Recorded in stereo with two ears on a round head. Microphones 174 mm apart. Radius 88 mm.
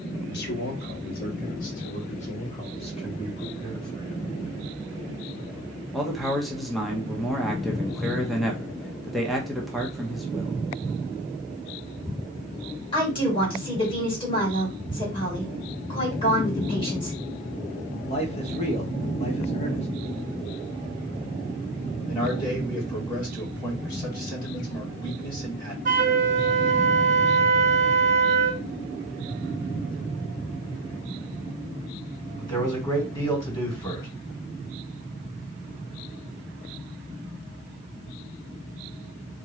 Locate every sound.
0.3 s a man speaking: 60° left (ahead or behind), 1.4 m; by 4.4 s 25° left (ahead or behind), 2.5 m
5.9 s a man speaking: centre (ahead or behind), 1.0 m
12.9 s a woman speaking: 25° left (ahead or behind), 3 m
18.1 s a man speaking: 35° left (ahead or behind), 1.2 m
22.1 s a man speaking: 20° left (ahead or behind), 3 m
25.9 s a flute: 45° right (ahead or behind), 1.5 m
32.4 s a man speaking: 25° left (ahead or behind), 3 m